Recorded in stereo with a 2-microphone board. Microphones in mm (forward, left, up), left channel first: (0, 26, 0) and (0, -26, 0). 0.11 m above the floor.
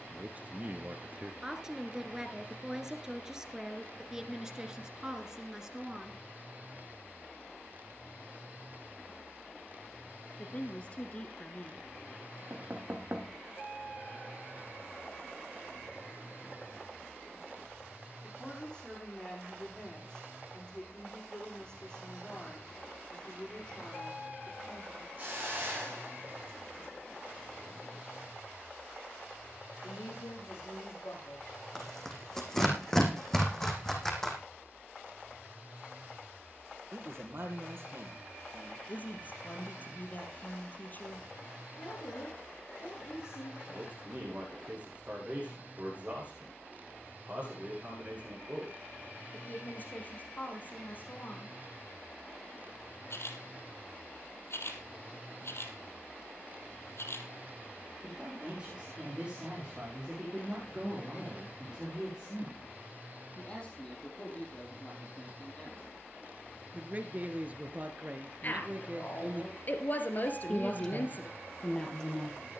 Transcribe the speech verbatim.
Looks to me like a tick. Often in good weather, the boys of Georgia Square, but the administration's policy must go on. The bin was too deep for me. The quartered-serving man had revenge, and taking his little mistress in his arms, as the reader child, he comforted her. Beneath him his knees buckled. It was a mighty nice home. And isn't it splendid to be that kind of creature? Mother, don't you see? It looks to me like a case of starvation or exhaustion. Possibly a combination of both. But the administration's policy must go on. He felt anxious and dissatisfied as if he could not go away until he had seen it. He asked me for full details of my complaint in Edison. The Great Dailies were thought great. After all, it was a most amusing incident. And that was enough.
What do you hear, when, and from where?
0.1 s a man speaking: 30° right (ahead or behind), 1.2 m
1.4 s a woman speaking: 10° right (ahead or behind), 1.3 m
4.0 s a woman speaking: 15° right (ahead or behind), 1.6 m
10.4 s a woman speaking: 25° left (ahead or behind), 1.5 m
12.5 s knocking: 45° right (ahead or behind), 1.1 m
18.2 s a woman speaking: 15° left (ahead or behind), 7 m
25.2 s a hiss: 35° right (ahead or behind), 6 m
29.8 s a woman speaking: 60° left (ahead or behind), 7 m
31.8 s tearing paper: 10° left (ahead or behind), 2.5 m
36.9 s a man speaking: 55° right (ahead or behind), 3 m
38.9 s a woman speaking: 40° left (ahead or behind), 3.5 m
41.8 s a woman speaking: 65° left (ahead or behind), 4.5 m
43.7 s a man speaking: 25° right (ahead or behind), 8 m
49.3 s a woman speaking: 40° left (ahead or behind), 5 m
53.1 s a camera shutter: 60° left (ahead or behind), 1.9 m
58.0 s a man speaking: 20° right (ahead or behind), 6 m
63.4 s a man speaking: 25° left (ahead or behind), 4.5 m
66.7 s a man speaking: 35° right (ahead or behind), 1.4 m
68.4 s a woman speaking: 40° left (ahead or behind), 2 m
70.5 s a woman speaking: 15° left (ahead or behind), 3 m